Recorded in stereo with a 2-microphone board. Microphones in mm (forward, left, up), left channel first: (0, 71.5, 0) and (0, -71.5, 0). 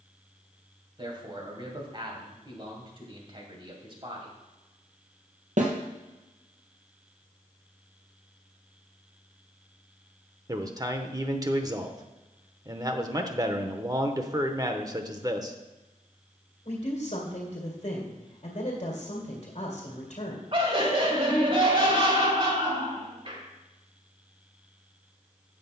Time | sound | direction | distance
1.0 | a man speaking | 35° right (ahead or behind) | 2.5 m
5.6 | a snare drum | 60° right (ahead or behind) | 2 m
10.5 | a man speaking | 25° right (ahead or behind) | 0.9 m
16.6 | a man speaking | 45° left (ahead or behind) | 2 m
20.5 | laughter | 40° right (ahead or behind) | 2.5 m